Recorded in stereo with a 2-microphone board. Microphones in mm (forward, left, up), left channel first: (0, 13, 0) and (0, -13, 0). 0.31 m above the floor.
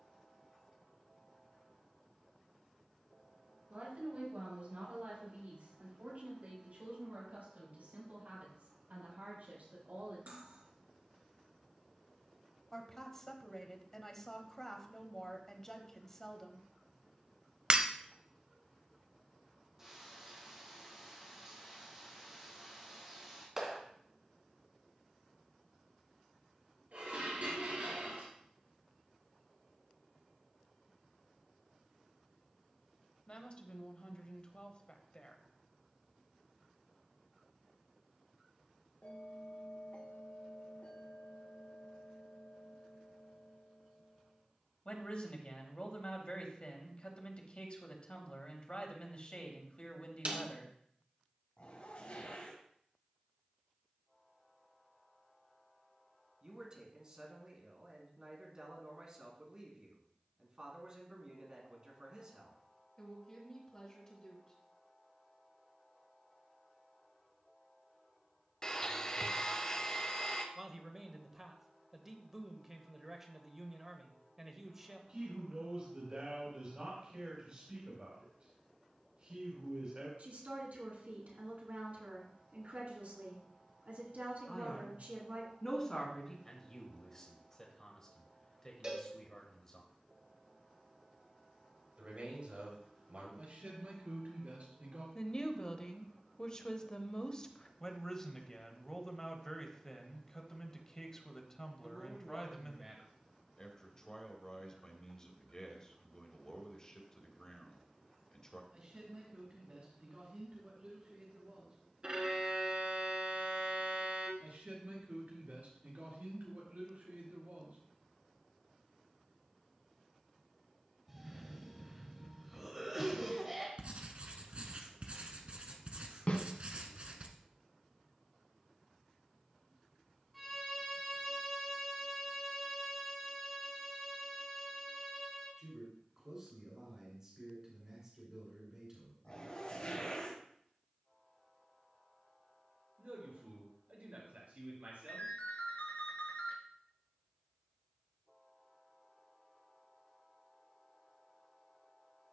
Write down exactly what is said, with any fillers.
Life in a wigwam was not a life of ease. Unfortunately, the children were accustomed to simple habits and the hardships that all it. Our paths separated, and I saw Kraft no more and Judkins seldom. That must have been one hundred twelfth back there. When risen again, roll them out very thin, cut them into cakes with a tumbler, and dry them in the shade in clear windy weather. You were taken suddenly ill, and neither Della nor myself would leave you, and Father was in Bermuda that winter for his health. It will give me pleasure to do it. While he remained in the path, a deep boom came from the direction of the Union Army, and a huge shell. He who knows the Tao does not care to speak about it. He who is ever... She started to her feet and looked round her, incredulously, as if doubting whether she had right... No authority. And you listen, said Coniston, taking his sweetheart in his arms. The remains of Mar... I shed my coat and vest and got... The new building, which was the most... When risen again, roll them out very thin, cut them into cakes with a tumbler, and dry them in... Matter. After a trial rise by means of the gas, I'm going to lower the ship to the ground and try... I shed my coat and vest and got into what little shade there was. I shed my coat and vest and got into what little shade there was. Schubert closely allied in spirit to the master builder Beethoven. No, you fool. I do not class you with myself.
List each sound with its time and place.
3.7 s a woman speaking: 55° right (ahead or behind), 5.5 m; by 10.2 s 80° right, 8 m
10.3 s cutlery clinking: 60° right (ahead or behind), 2.5 m
12.7 s a woman speaking: 15° left (ahead or behind), 1.2 m
17.7 s breaking glass: 40° right (ahead or behind), 0.9 m
19.8 s frying: 20° right (ahead or behind), 3 m
23.6 s a clap: 15° right (ahead or behind), 2.5 m
26.9 s dishes clattering: 60° right (ahead or behind), 4 m
33.3 s a woman speaking: 40° left (ahead or behind), 1.1 m
39.0 s a bell: 90° left, 3.5 m
44.9 s a man speaking: 45° left (ahead or behind), 1.7 m
50.2 s a snare drum: 55° right (ahead or behind), 2 m
51.6 s a zipper: 60° left (ahead or behind), 2.5 m
56.4 s a man speaking: 30° right (ahead or behind), 2.5 m
63.0 s a woman speaking: 25° left (ahead or behind), 1.8 m
68.6 s a blender: 25° left (ahead or behind), 1.0 m
70.5 s a man speaking: 15° right (ahead or behind), 1.0 m
75.1 s a man speaking: 40° right (ahead or behind), 2 m
80.2 s a woman speaking: 65° right (ahead or behind), 3 m
84.5 s a man speaking: 15° left (ahead or behind), 3 m
86.4 s a man speaking: 20° left (ahead or behind), 1.1 m
88.8 s a cowbell: 30° right (ahead or behind), 2.5 m
92.0 s a man speaking: 55° right (ahead or behind), 5.5 m
93.4 s a man speaking: 55° right (ahead or behind), 4.5 m
95.2 s a woman speaking: 25° left (ahead or behind), 0.9 m
97.8 s a man speaking: 20° left (ahead or behind), 1.2 m
101.8 s a man speaking: 15° right (ahead or behind), 1.0 m
103.6 s a man speaking: 25° left (ahead or behind), 1.7 m
108.7 s a man speaking: 40° right (ahead or behind), 2.5 m
112.0 s a violin: 40° right (ahead or behind), 1.9 m
114.4 s a man speaking: 75° right (ahead or behind), 4 m
121.1 s a cough: 10° right (ahead or behind), 1.0 m
123.8 s writing: 45° right (ahead or behind), 1.1 m
126.3 s a snare drum: 50° left (ahead or behind), 1.5 m
130.3 s a violin: 5° right (ahead or behind), 3 m
135.6 s a man speaking: 20° right (ahead or behind), 4 m
139.2 s a zipper: 30° left (ahead or behind), 4.5 m
143.0 s a man speaking: 65° right (ahead or behind), 4.5 m
145.1 s a ringtone: 75° left (ahead or behind), 2 m